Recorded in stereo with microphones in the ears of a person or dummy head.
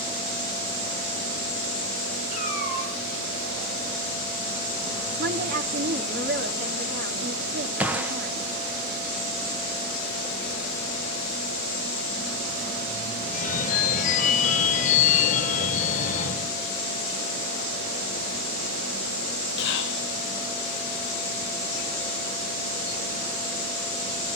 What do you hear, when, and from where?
2.3 s a cat meowing: 35° left (ahead or behind), 8.5 m
5.2 s a woman speaking: 55° right (ahead or behind), 3 m
7.8 s a gunshot: 5° right (ahead or behind), 1.2 m
13.2 s a phone ringing: 45° left (ahead or behind), 2 m
19.6 s whispering: 65° left (ahead or behind), 0.6 m